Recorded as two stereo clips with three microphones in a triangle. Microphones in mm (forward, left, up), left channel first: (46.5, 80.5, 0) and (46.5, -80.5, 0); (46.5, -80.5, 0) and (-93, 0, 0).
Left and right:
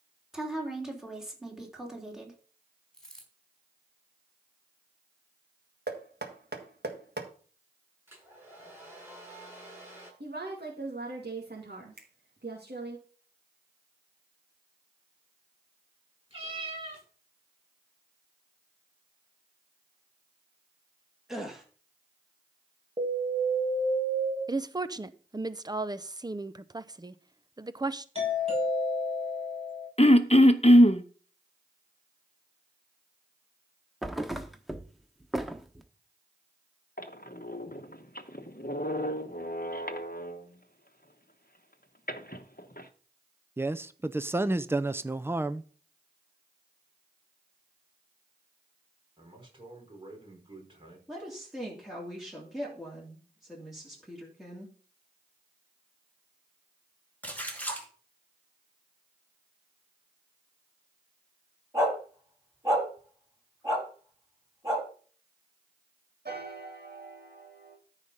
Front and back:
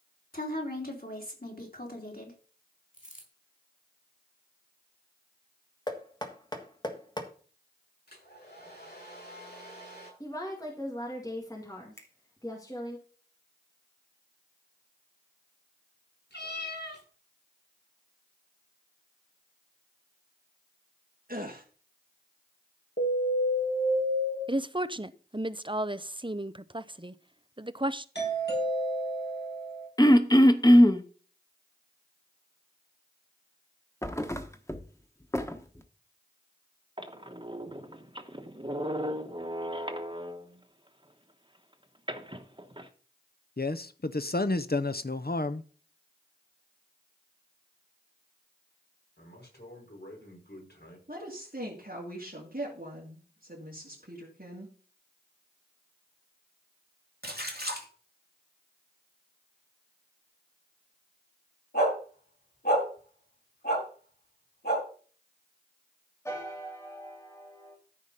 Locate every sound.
0.3 s a woman speaking: 5° right, 3 m
2.9 s a dropped coin: 5° left, 4 m
5.9 s knocking: 95° right, 1.6 m
8.1 s a hair dryer: 15° right, 8 m
10.2 s a woman speaking: 100° right, 2 m
12.0 s a finger snap: 105° right, 2.5 m
16.3 s a cat meowing: 30° right, 7 m
21.3 s a gasp: 175° right, 2 m
23.0 s an alarm: 40° right, 2 m
24.5 s a woman speaking: 150° right, 0.6 m
28.1 s a doorbell: 35° right, 6.5 m
30.0 s throat clearing: 35° left, 0.8 m
34.0 s a thud: straight ahead, 1.0 m
37.0 s a squeak: 95° left, 0.9 m
43.6 s a man speaking: 15° right, 0.6 m
49.2 s a man speaking: 30° right, 5 m
51.1 s a woman speaking: straight behind, 3 m
57.2 s a splash: 170° left, 2.5 m
61.7 s a dog barking: 15° right, 9.5 m
66.2 s a piano: 105° right, 3 m